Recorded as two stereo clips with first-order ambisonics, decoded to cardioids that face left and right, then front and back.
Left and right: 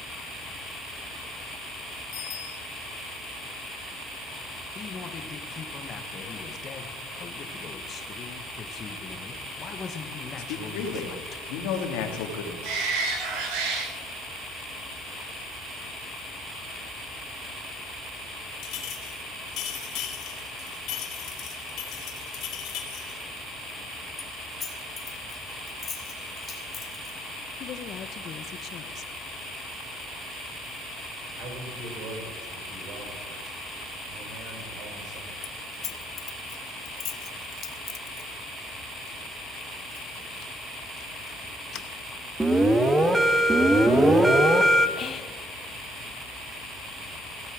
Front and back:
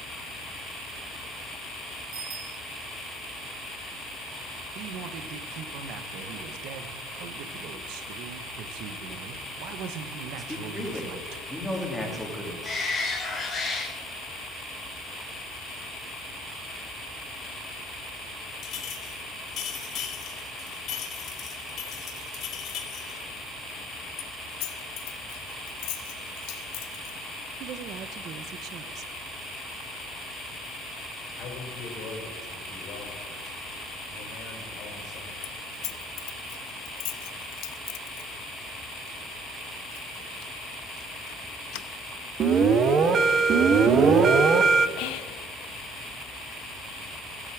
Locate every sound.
2.1 s a bicycle bell: 130° left, 3 m
4.8 s a man speaking: 155° left, 1.0 m
10.4 s a man speaking: 90° left, 2.5 m
12.6 s a shout: 80° right, 4.5 m
18.6 s a clink: 50° left, 1.9 m
24.2 s keys jangling: 20° left, 2.5 m
27.6 s a woman speaking: 140° left, 0.7 m
31.4 s a man speaking: 50° right, 4.5 m
35.4 s keys jangling: 35° left, 0.6 m
42.4 s an alarm: 165° right, 0.9 m
45.0 s whispering: 30° left, 0.6 m